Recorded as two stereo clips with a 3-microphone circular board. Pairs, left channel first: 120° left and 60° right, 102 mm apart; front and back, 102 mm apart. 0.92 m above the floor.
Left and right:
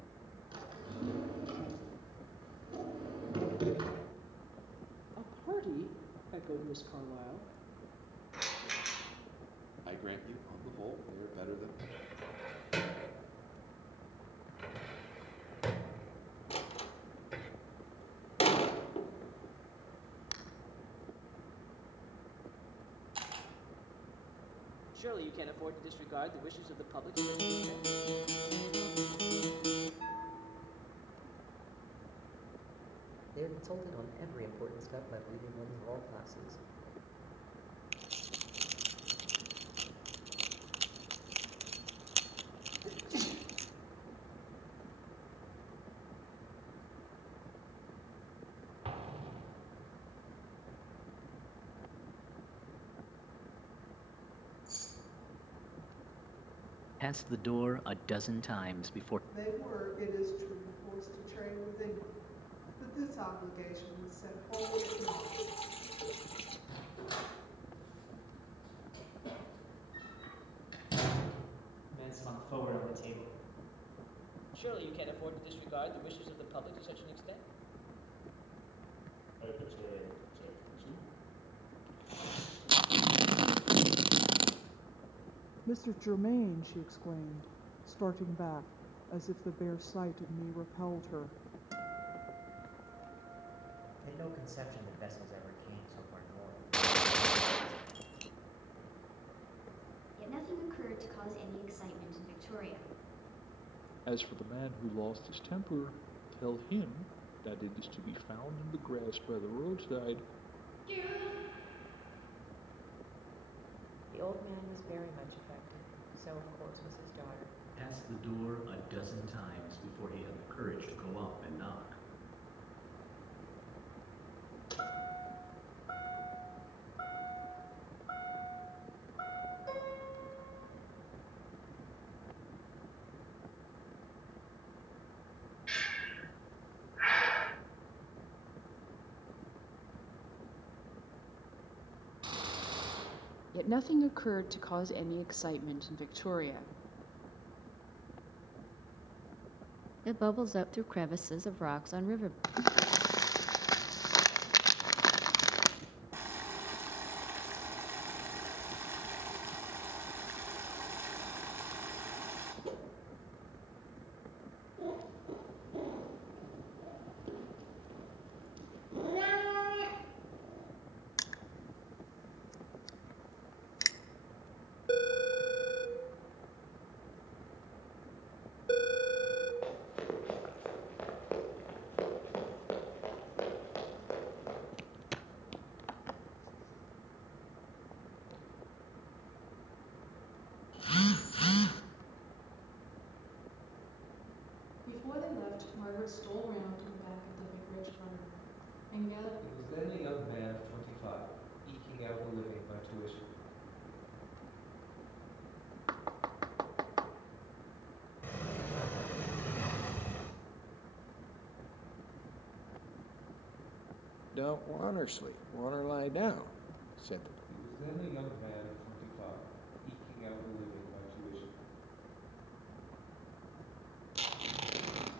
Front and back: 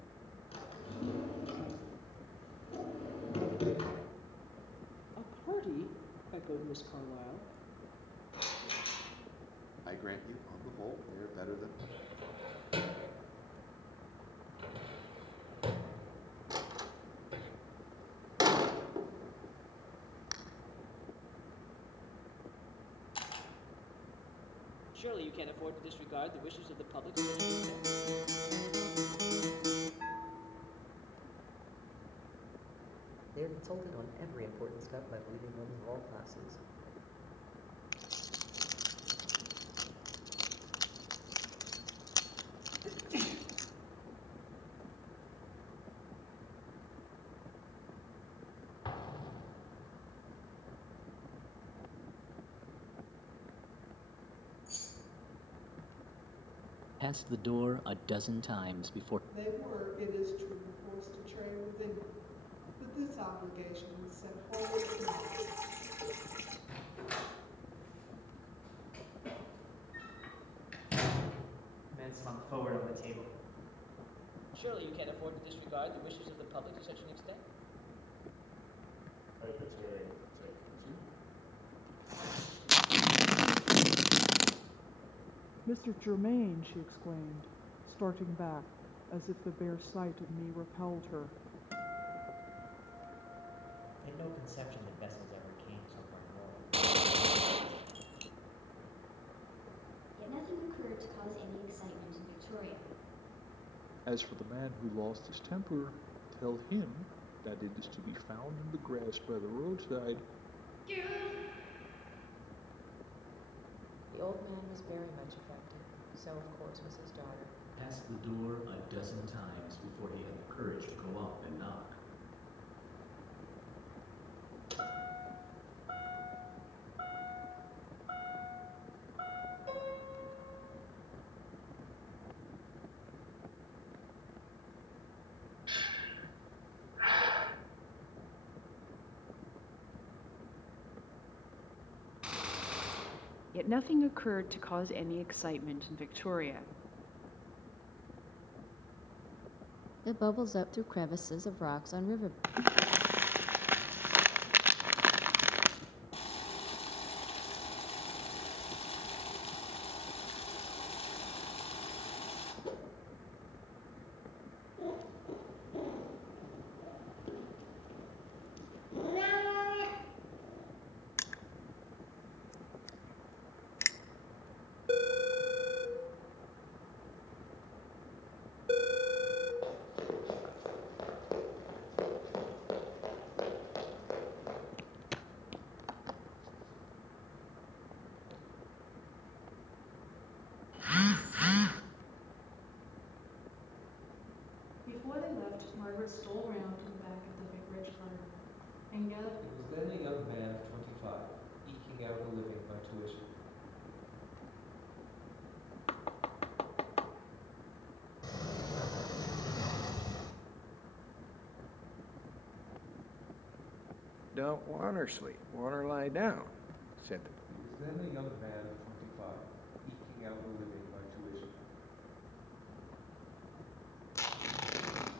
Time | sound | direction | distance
0.5 | a drawer | 20° right | 7.5 m
5.2 | a woman speaking | 20° right | 1.9 m
8.3 | a rattle | 25° left | 6 m
9.8 | a man speaking | 50° right | 3 m
11.8 | a cupboard door | 150° right | 3 m
16.5 | a door slam | 130° left | 2.5 m
23.1 | a camera shutter | 30° right | 3.5 m
24.9 | a man speaking | 10° right | 2 m
27.2 | a guitar | 135° left | 1.5 m
30.0 | a bell | 110° left | 2.5 m
33.4 | a man speaking | 120° right | 3.5 m
37.9 | keys jangling | 55° right | 0.7 m
42.8 | a sneeze | 110° right | 3.5 m
48.9 | an explosion | 45° right | 2 m
54.7 | keys jangling | 10° right | 9.5 m
57.0 | a man speaking | 165° right | 0.7 m
59.3 | a woman speaking | straight behind | 8 m
64.5 | dripping | 115° left | 1.6 m
66.7 | a dog barking | 75° left | 7.5 m
71.9 | a man speaking | 105° left | 7.5 m
74.5 | a man speaking | 145° left | 3.5 m
79.4 | tearing paper | 120° left | 7.5 m
82.7 | tearing paper | 90° right | 0.6 m
85.7 | a woman speaking | 65° left | 0.6 m
91.7 | a guitar | 115° right | 1.7 m
94.0 | a man speaking | straight ahead | 4 m
96.7 | a gunshot | 160° right | 0.6 m
100.2 | a woman speaking | 145° right | 9 m
104.1 | a man speaking | 140° left | 0.9 m
110.9 | singing | 90° right | 8.5 m
114.1 | a woman speaking | 125° right | 3.5 m
117.8 | a man speaking | 135° right | 9.5 m
124.7 | a chime | 160° left | 3.5 m
129.7 | a piano | 170° left | 7.5 m
135.7 | breathing | 160° right | 1.1 m
142.2 | a gunshot | 100° right | 5 m
143.5 | a woman speaking | 70° left | 0.9 m
150.1 | a woman speaking | 15° left | 0.6 m
152.4 | crumpling | 130° left | 0.8 m
156.1 | boiling | 5° left | 3 m
162.6 | a whoosh | 40° right | 3 m
164.8 | a cat meowing | 25° right | 5.5 m
171.2 | crushing | 65° left | 0.6 m
174.9 | a phone ringing | 155° left | 1.3 m
179.6 | running footsteps | 40° left | 6.5 m
184.7 | footsteps | 5° left | 0.9 m
190.7 | a phone buzzing | 105° left | 1.1 m
194.9 | a woman speaking | 65° left | 9.5 m
199.4 | a man speaking | 155° left | 7 m
205.9 | knocking | 10° right | 0.8 m
208.2 | a sliding door | 50° left | 4 m
214.3 | a man speaking | 110° left | 0.9 m
217.5 | a man speaking | 125° left | 5 m
224.2 | tearing paper | 60° right | 2.5 m